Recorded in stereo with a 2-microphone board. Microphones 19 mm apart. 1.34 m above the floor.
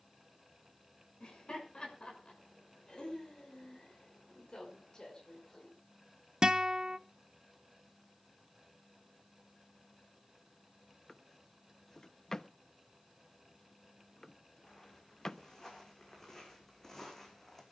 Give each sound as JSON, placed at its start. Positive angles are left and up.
{"t": 1.2, "sound": "laughter", "side_deg": 55, "distance_m": 7.0}
{"t": 6.4, "sound": "a guitar", "side_deg": -45, "distance_m": 0.6}
{"t": 11.1, "sound": "a drawer", "side_deg": 30, "distance_m": 0.7}
{"t": 14.6, "sound": "footsteps", "side_deg": 30, "distance_m": 6.0}